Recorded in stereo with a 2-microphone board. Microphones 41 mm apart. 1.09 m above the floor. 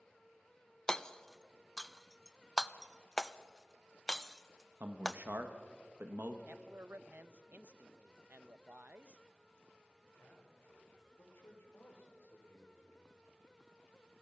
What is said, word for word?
Some were sharp, but most... Kepler repents instantly and replies,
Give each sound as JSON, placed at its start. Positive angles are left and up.
{"t": 0.9, "sound": "hammering", "side_deg": 15, "distance_m": 0.5}
{"t": 4.8, "sound": "a man speaking", "side_deg": -50, "distance_m": 1.6}
{"t": 6.5, "sound": "a man speaking", "side_deg": -50, "distance_m": 0.7}
{"t": 10.1, "sound": "a man speaking", "side_deg": 65, "distance_m": 4.5}